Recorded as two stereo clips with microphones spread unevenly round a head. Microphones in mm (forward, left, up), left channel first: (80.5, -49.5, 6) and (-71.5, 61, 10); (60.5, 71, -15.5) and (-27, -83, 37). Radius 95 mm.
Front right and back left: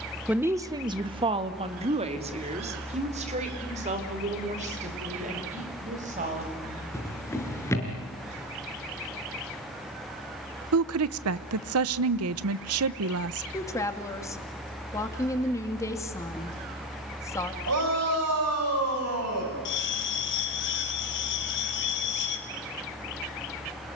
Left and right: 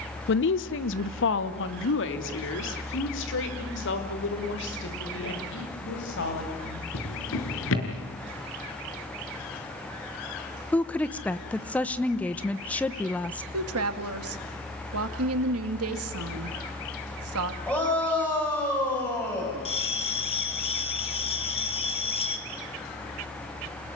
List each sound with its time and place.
0.3 s a woman speaking: 60° left, 0.9 m; by 6.8 s 90° left, 8.5 m
6.9 s a drawer: 40° left, 4.5 m
10.7 s a woman speaking: 140° left, 0.8 m
13.5 s a woman speaking: 110° right, 2.5 m
17.7 s a shout: 145° left, 9 m
19.6 s a bell: straight ahead, 3 m